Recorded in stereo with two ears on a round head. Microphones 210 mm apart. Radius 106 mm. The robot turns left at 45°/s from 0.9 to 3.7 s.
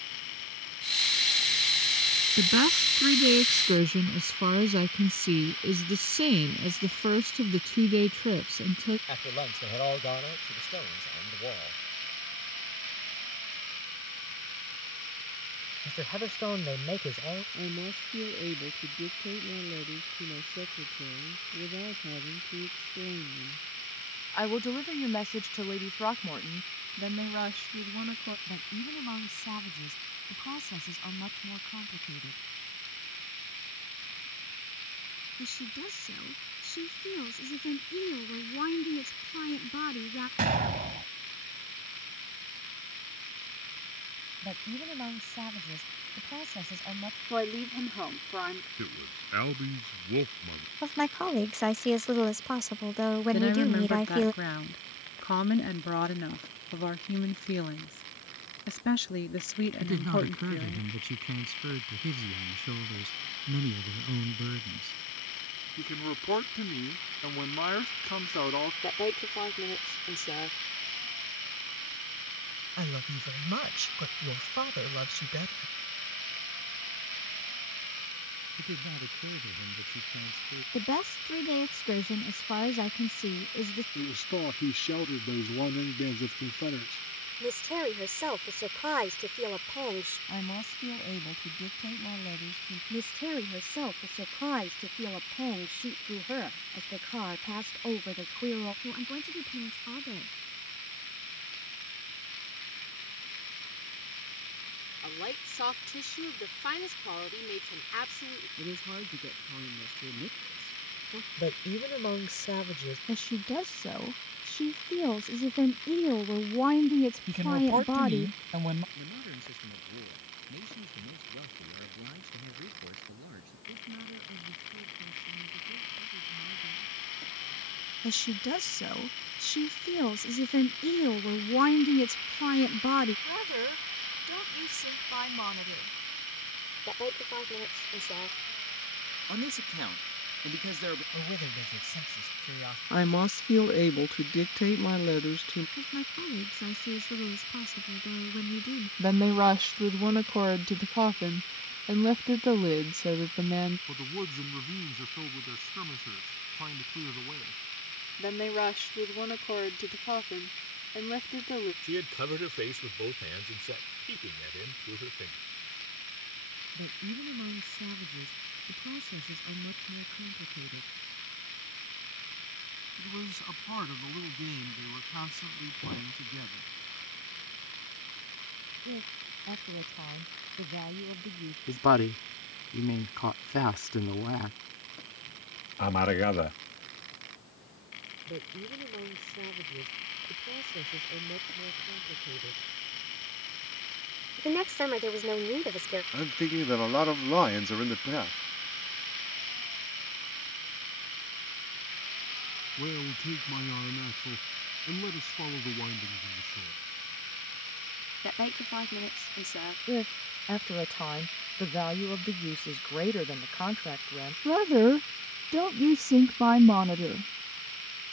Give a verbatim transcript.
The best three-day excursion, as far as I can see, is the same as the first of the two-day trips and took... After lunch, they had all gone out to the stones on the wall. Mister Heatherstone, they make his own... I must feel able to dictate my letters to my secretary without having to explain them. I will deliver your message to Lady Throckmorton. Then they rushed with one accord. But even among savages, the processes are much more complicated. As she does so, she feels as if an eel were winding its pliant body wrapped... But even among savages, the processes are much... So I leave him home, for I'm... It was Albie's wolf mother. Of my colleagues, I see as little as possible, though when then we I do meet, I feel... ground, common and broad enough, of our human feelings, especially the sweet and important feeling. It did not occur to him that she transferred to his young shoulders many of her own burdens. You can report to me, and when Myers comes out, I'll... Get back for five minutes, and sir... I love you very much, but your father loves you better. It did not occur to him that she transferred... The best three-day excursion, as far as I can see, is the... It was thought he sheltered those wandering bands of Confederates. Miss Terry herself was surprised to feel a pang. I must feel able to dictate my letters to... Miss Terry herself was surprised to feel a pang shoot through her as the car passed over the queer old... No, I'm going to do penance all day. A light, soft tissue of the finest quality made from absolute... It is hard to get kindness to admit this. But even among savages... As she does so, she feels as if an eel were winding its you pliant can report body... To me, and when... In the modern system of war, nations the most wealthy are obliged to have recourse to large... This matter of the food concerns a great trouble to my being... As she does so, she feels as if an eel were winding its pliant body... Brother... Don't you sink by monitor. Get back for five minutes, and sir. On this account, and because there are... Or withered as your senseless curiosity... I must feel able to dictate my letters to... Of my colleagues, I see as little as possible, though when we do... Then they rushed with one accord to the coffin, and lifted the lid so that the man... But the woods and ravines are filled with their skirmishers, trying to clear the way. Then they rushed with one accord to the coffin, and lifted the lid... She had covered her face with both hands and sat peeping at him through her fingers. But even among savages, the processes are much more complicated. It was a part of the little game they were constantly playing together. If, after a time, the value of the youth... His body remained caught fast in the wax. Amargada. But even among savages, the processes are much more complicated. The next summer there was no need of a scare. I'm thinking that a lot of lions are in the path. Well, take my arm, Axel, and let us follow the windings of the shore. Get back for five minutes, and sir. If, after a time, the value of the use is greater than the contract rent... Brother, don't you sink by monitor.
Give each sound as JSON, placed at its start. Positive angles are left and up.
{"t": 2.4, "sound": "a woman speaking", "azimuth_deg": -95}
{"t": 9.1, "sound": "a man speaking", "side_deg": 30}
{"t": 15.8, "sound": "a man speaking", "side_deg": 5}
{"t": 17.5, "sound": "a woman speaking", "side_deg": -20}
{"t": 24.3, "sound": "a woman speaking", "side_deg": 10}
{"t": 27.0, "sound": "a woman speaking", "side_deg": -50}
{"t": 28.5, "sound": "a woman speaking", "side_deg": 85}
{"t": 35.4, "sound": "a woman speaking", "side_deg": 40}
{"t": 40.4, "sound": "an explosion", "side_deg": -35}
{"t": 44.4, "sound": "a woman speaking", "side_deg": -10}
{"t": 47.3, "sound": "a woman speaking", "side_deg": 0}
{"t": 48.8, "sound": "a man speaking", "side_deg": -70}
{"t": 50.8, "sound": "a woman speaking", "side_deg": 0}
{"t": 53.3, "sound": "a woman speaking", "side_deg": 45}
{"t": 59.8, "sound": "a man speaking", "side_deg": -65}
{"t": 65.8, "sound": "a man speaking", "side_deg": 65}
{"t": 68.8, "sound": "a woman speaking", "side_deg": 25}
{"t": 72.8, "sound": "a woman speaking", "side_deg": -60}
{"t": 78.6, "sound": "a man speaking", "side_deg": -80}
{"t": 80.7, "sound": "a woman speaking", "side_deg": 55}
{"t": 84.0, "sound": "a man speaking", "side_deg": 55}
{"t": 87.4, "sound": "a woman speaking", "side_deg": -10}
{"t": 90.3, "sound": "a woman speaking", "side_deg": 30}
{"t": 92.9, "sound": "a woman speaking", "side_deg": -10}
{"t": 98.8, "sound": "a woman speaking", "side_deg": 0}
{"t": 105.0, "sound": "a woman speaking", "side_deg": 50}
{"t": 108.6, "sound": "a woman speaking", "side_deg": -25}
{"t": 111.4, "sound": "a woman speaking", "side_deg": 45}
{"t": 113.1, "sound": "a woman speaking", "side_deg": 5}
{"t": 117.3, "sound": "a man speaking", "side_deg": -30}
{"t": 119.0, "sound": "a man speaking", "side_deg": -70}
{"t": 123.7, "sound": "a woman speaking", "side_deg": -75}
{"t": 128.0, "sound": "a woman speaking", "side_deg": 55}
{"t": 133.2, "sound": "a woman speaking", "side_deg": -85}
{"t": 136.9, "sound": "a woman speaking", "side_deg": 20}
{"t": 139.3, "sound": "a man speaking", "side_deg": -55}
{"t": 141.1, "sound": "a man speaking", "side_deg": 75}
{"t": 142.9, "sound": "a woman speaking", "side_deg": 50}
{"t": 145.8, "sound": "a woman speaking", "side_deg": 40}
{"t": 149.0, "sound": "a woman speaking", "side_deg": -15}
{"t": 153.9, "sound": "a man speaking", "side_deg": -10}
{"t": 158.2, "sound": "a woman speaking", "side_deg": 40}
{"t": 161.8, "sound": "a man speaking", "side_deg": -50}
{"t": 166.8, "sound": "a woman speaking", "side_deg": -75}
{"t": 173.0, "sound": "a man speaking", "side_deg": -65}
{"t": 175.8, "sound": "a thud", "side_deg": 75}
{"t": 178.8, "sound": "a woman speaking", "side_deg": -80}
{"t": 181.7, "sound": "a woman speaking", "side_deg": 70}
{"t": 185.8, "sound": "a man speaking", "side_deg": 40}
{"t": 188.3, "sound": "a woman speaking", "side_deg": -50}
{"t": 194.4, "sound": "a woman speaking", "side_deg": -10}
{"t": 196.1, "sound": "a man speaking", "side_deg": 0}
{"t": 202.8, "sound": "a man speaking", "side_deg": 30}
{"t": 208.2, "sound": "a woman speaking", "side_deg": 65}
{"t": 209.9, "sound": "a woman speaking", "side_deg": 5}
{"t": 214.4, "sound": "a woman speaking", "side_deg": -10}